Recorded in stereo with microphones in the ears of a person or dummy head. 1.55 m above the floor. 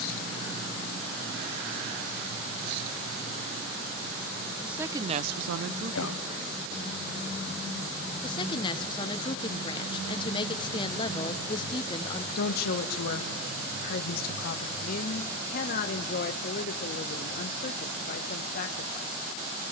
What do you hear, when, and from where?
4.6 s a woman speaking: 5° right (ahead or behind), 1.3 m; by 6.9 s 30° right (ahead or behind), 2.5 m
5.9 s a man speaking: 85° left, 1.1 m
8.2 s a woman speaking: 30° left (ahead or behind), 1.2 m
12.3 s a woman speaking: 60° left (ahead or behind), 1.3 m
14.8 s a man speaking: 50° left (ahead or behind), 1.0 m